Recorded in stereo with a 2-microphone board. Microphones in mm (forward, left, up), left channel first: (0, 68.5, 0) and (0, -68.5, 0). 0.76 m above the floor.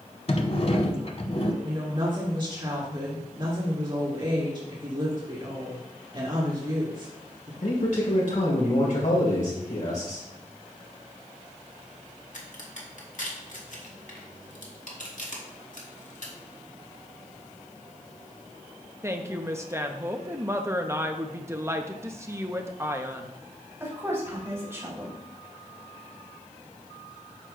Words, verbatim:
You know, nothing was childhood, nothing was old age if he lived to be old, and others youth. Any particular time when you want your holidays? He asks. Thank you, Miss Stanhope, and Mother and I would be delighted to see you at Ion. Of course, Papa isn't troubled.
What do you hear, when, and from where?
0.3 s a sliding door: 50° left (ahead or behind), 0.8 m
1.6 s a woman speaking: 35° right (ahead or behind), 2.0 m
7.6 s a man speaking: 70° left (ahead or behind), 4 m
12.3 s a crack: 65° left (ahead or behind), 1.7 m
19.0 s a woman speaking: 20° right (ahead or behind), 0.6 m
23.8 s a woman speaking: 20° right (ahead or behind), 3.5 m